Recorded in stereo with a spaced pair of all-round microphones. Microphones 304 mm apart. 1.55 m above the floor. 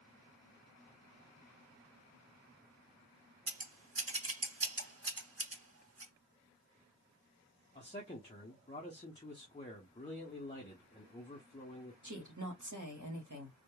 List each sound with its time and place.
3.5 s scissors: 50° right (ahead or behind), 0.6 m
7.8 s a man speaking: 20° left (ahead or behind), 0.6 m
12.0 s a woman speaking: 75° right (ahead or behind), 1.0 m